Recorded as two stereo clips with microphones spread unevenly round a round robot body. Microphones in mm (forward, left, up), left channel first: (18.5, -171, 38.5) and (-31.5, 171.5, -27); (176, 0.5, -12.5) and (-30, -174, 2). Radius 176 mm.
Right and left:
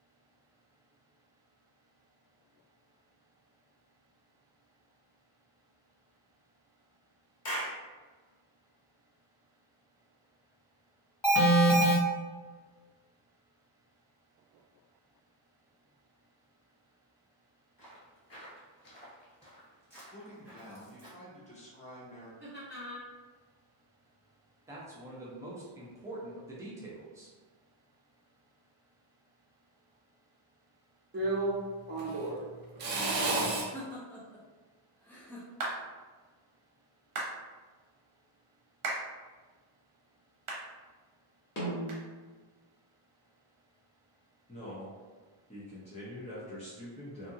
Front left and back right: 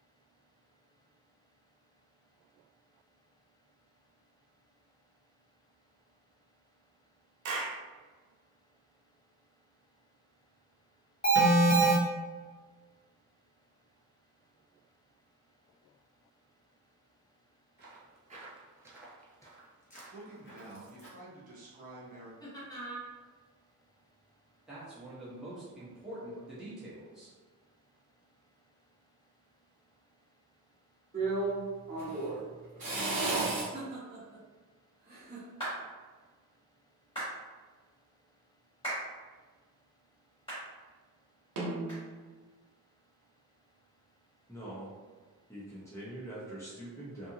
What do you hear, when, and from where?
7.5 s a clap: 135° right, 0.7 m
11.2 s an alarm: 15° left, 2.0 m
17.8 s footsteps: 100° right, 1.2 m; by 21.1 s 15° left, 1.4 m
20.1 s a man speaking: 150° right, 0.7 m
22.4 s laughter: 25° right, 1.1 m
24.7 s a man speaking: 125° left, 0.6 m
31.1 s a drill: 150° left, 0.6 m
33.7 s laughter: straight behind, 0.6 m
35.6 s a clap: 115° left, 0.8 m
41.6 s a snare drum: 145° right, 0.7 m
44.5 s a man speaking: 10° right, 0.6 m